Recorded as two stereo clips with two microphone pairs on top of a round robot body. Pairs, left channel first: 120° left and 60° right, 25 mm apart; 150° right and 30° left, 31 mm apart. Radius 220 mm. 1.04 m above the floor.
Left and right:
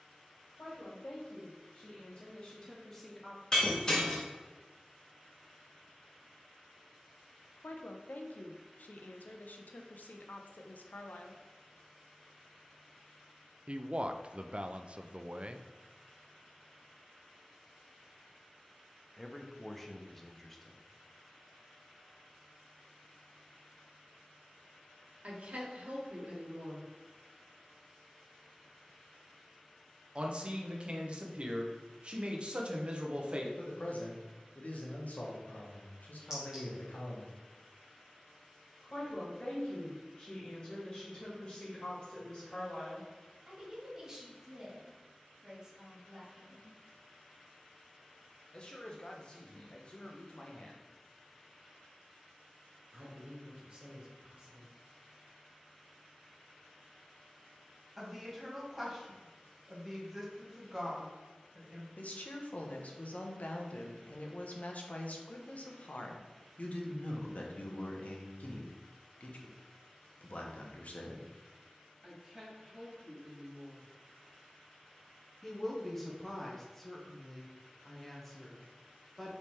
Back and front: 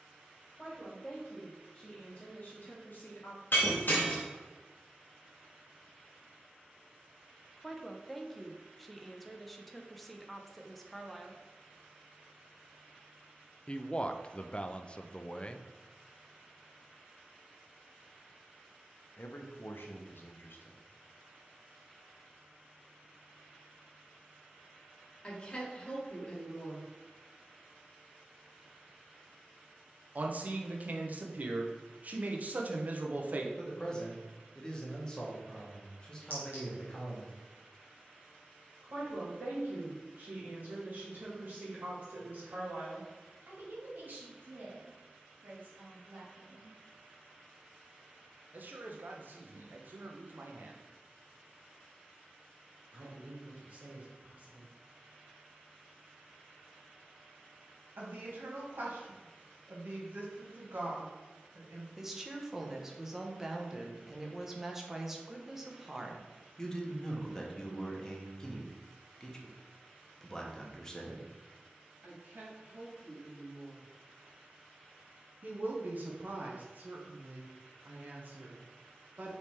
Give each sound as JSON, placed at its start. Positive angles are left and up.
{"t": 0.5, "sound": "a woman speaking", "azimuth_deg": 125, "distance_m": 1.7}
{"t": 3.5, "sound": "breaking glass", "azimuth_deg": 180, "distance_m": 0.6}
{"t": 7.6, "sound": "a woman speaking", "azimuth_deg": 125, "distance_m": 0.5}
{"t": 13.7, "sound": "a man speaking", "azimuth_deg": -100, "distance_m": 0.5}
{"t": 19.2, "sound": "a man speaking", "azimuth_deg": -160, "distance_m": 0.5}
{"t": 25.2, "sound": "a woman speaking", "azimuth_deg": -85, "distance_m": 1.3}
{"t": 30.1, "sound": "a man speaking", "azimuth_deg": -10, "distance_m": 0.7}
{"t": 33.6, "sound": "a man speaking", "azimuth_deg": 145, "distance_m": 1.1}
{"t": 36.3, "sound": "a clink", "azimuth_deg": 10, "distance_m": 0.6}
{"t": 38.8, "sound": "a woman speaking", "azimuth_deg": 55, "distance_m": 1.8}
{"t": 43.5, "sound": "a woman speaking", "azimuth_deg": 10, "distance_m": 1.8}
{"t": 48.5, "sound": "a man speaking", "azimuth_deg": 65, "distance_m": 0.6}
{"t": 52.9, "sound": "a man speaking", "azimuth_deg": -20, "distance_m": 1.5}
{"t": 58.0, "sound": "a woman speaking", "azimuth_deg": 30, "distance_m": 1.7}
{"t": 62.0, "sound": "a woman speaking", "azimuth_deg": 110, "distance_m": 1.0}
{"t": 66.6, "sound": "a man speaking", "azimuth_deg": 135, "distance_m": 1.1}
{"t": 72.0, "sound": "a woman speaking", "azimuth_deg": 10, "distance_m": 1.7}
{"t": 75.4, "sound": "a woman speaking", "azimuth_deg": 40, "distance_m": 1.0}